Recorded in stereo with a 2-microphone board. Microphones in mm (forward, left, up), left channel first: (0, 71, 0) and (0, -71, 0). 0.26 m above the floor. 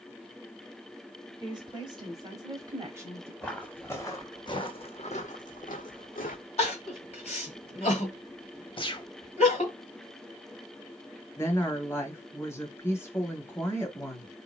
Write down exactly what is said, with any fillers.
He is placed in sensitive connection with the... No. No. Then our life was a peaceful and quiet one.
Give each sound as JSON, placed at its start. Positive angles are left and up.
{"t": 1.4, "sound": "a woman speaking", "side_deg": -30, "distance_m": 1.3}
{"t": 3.4, "sound": "footsteps", "side_deg": 5, "distance_m": 1.2}
{"t": 6.6, "sound": "crying", "side_deg": 45, "distance_m": 2.0}
{"t": 8.8, "sound": "a gunshot", "side_deg": 35, "distance_m": 0.6}
{"t": 11.4, "sound": "a woman speaking", "side_deg": 20, "distance_m": 1.3}